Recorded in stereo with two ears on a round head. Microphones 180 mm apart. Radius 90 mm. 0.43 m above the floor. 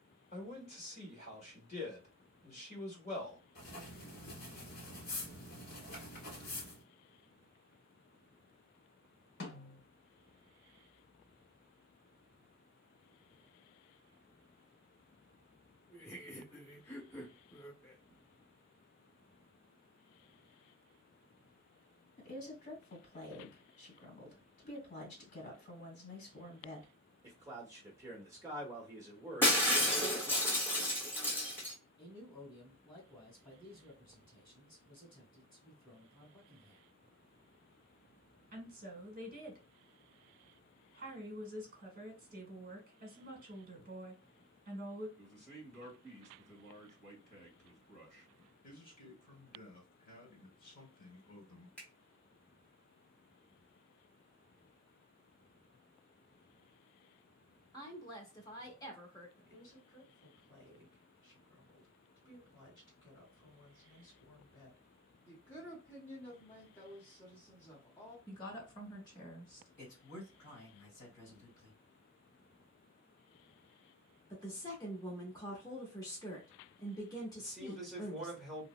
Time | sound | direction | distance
0.3 | a man speaking | 35° left (ahead or behind) | 1.6 m
3.5 | writing | 50° left (ahead or behind) | 1.5 m
9.4 | a snare drum | 55° left (ahead or behind) | 1.1 m
15.9 | laughter | 10° left (ahead or behind) | 0.8 m
22.2 | a woman speaking | 40° left (ahead or behind) | 1.9 m
27.2 | a man speaking | 15° right (ahead or behind) | 1.1 m
29.4 | breaking glass | 10° left (ahead or behind) | 1.0 m
32.0 | a man speaking | 10° left (ahead or behind) | 1.0 m
38.5 | a woman speaking | 45° right (ahead or behind) | 1.4 m
45.2 | a man speaking | 15° left (ahead or behind) | 1.8 m
48.6 | a man speaking | 40° left (ahead or behind) | 1.3 m
51.8 | a finger snap | 5° left (ahead or behind) | 1.2 m
57.7 | a woman speaking | 20° left (ahead or behind) | 0.7 m
59.4 | a woman speaking | 20° left (ahead or behind) | 1.9 m
65.3 | a woman speaking | 10° left (ahead or behind) | 1.3 m
68.3 | a woman speaking | 25° left (ahead or behind) | 2 m
69.8 | a man speaking | 40° left (ahead or behind) | 2 m
74.3 | a woman speaking | 20° left (ahead or behind) | 0.8 m
77.4 | a man speaking | centre (ahead or behind) | 1.1 m